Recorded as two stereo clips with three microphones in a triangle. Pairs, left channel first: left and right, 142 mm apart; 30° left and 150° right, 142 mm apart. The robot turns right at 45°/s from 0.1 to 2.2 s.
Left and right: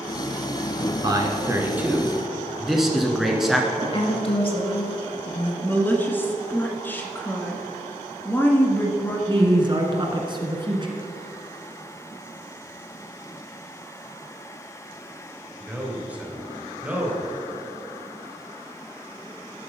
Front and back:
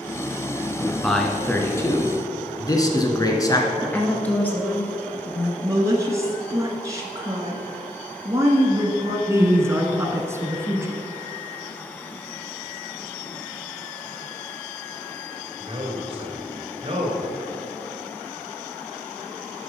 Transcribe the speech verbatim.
five thirty-two. This is a great sacrament. Outdoors a malicious splash card. Why would partly use our puppets for the future? No, no.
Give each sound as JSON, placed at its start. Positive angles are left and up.
{"t": 1.0, "sound": "a man speaking", "azimuth_deg": -60, "distance_m": 1.4}
{"t": 3.8, "sound": "a woman speaking", "azimuth_deg": 100, "distance_m": 1.9}
{"t": 5.6, "sound": "a woman speaking", "azimuth_deg": 155, "distance_m": 1.4}
{"t": 9.3, "sound": "a woman speaking", "azimuth_deg": -95, "distance_m": 1.4}
{"t": 15.6, "sound": "a man speaking", "azimuth_deg": -165, "distance_m": 2.0}